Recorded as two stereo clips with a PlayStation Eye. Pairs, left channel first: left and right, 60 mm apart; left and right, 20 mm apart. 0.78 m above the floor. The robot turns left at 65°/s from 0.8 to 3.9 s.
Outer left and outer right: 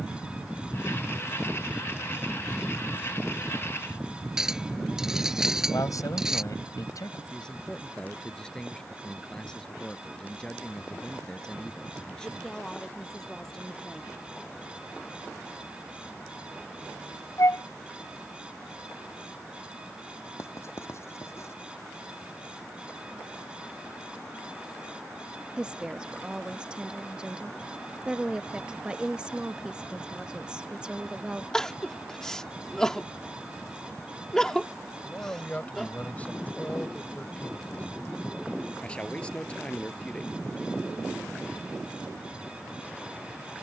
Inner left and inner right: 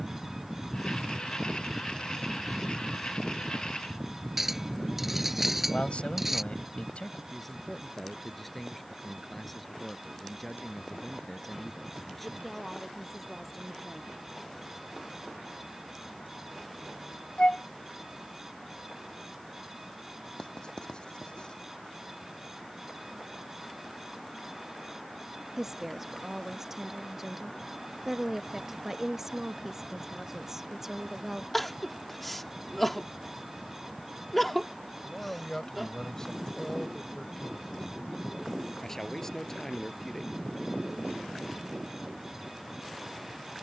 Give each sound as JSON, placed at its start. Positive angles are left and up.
{"t": 4.4, "sound": "a clink", "side_deg": -10}
{"t": 5.7, "sound": "a man speaking", "side_deg": 80}
{"t": 7.3, "sound": "a man speaking", "side_deg": 10}
{"t": 12.2, "sound": "a woman speaking", "side_deg": 10}
{"t": 17.4, "sound": "a flute", "side_deg": 60}
{"t": 20.4, "sound": "writing", "side_deg": 50}
{"t": 25.6, "sound": "a woman speaking", "side_deg": -15}
{"t": 31.5, "sound": "crying", "side_deg": 10}
{"t": 35.0, "sound": "a man speaking", "side_deg": 25}
{"t": 38.8, "sound": "a man speaking", "side_deg": 20}